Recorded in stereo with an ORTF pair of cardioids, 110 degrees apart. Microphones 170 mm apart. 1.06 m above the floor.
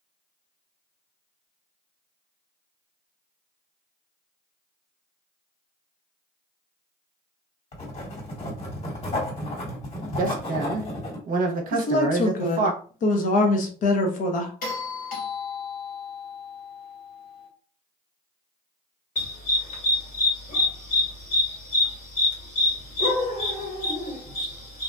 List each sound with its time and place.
7.7 s writing: 40° left, 2 m
10.2 s a man speaking: 55° right, 0.9 m
11.7 s a woman speaking: 50° left, 0.9 m
14.6 s a doorbell: 60° left, 1.9 m
19.1 s a dog barking: 45° left, 1.9 m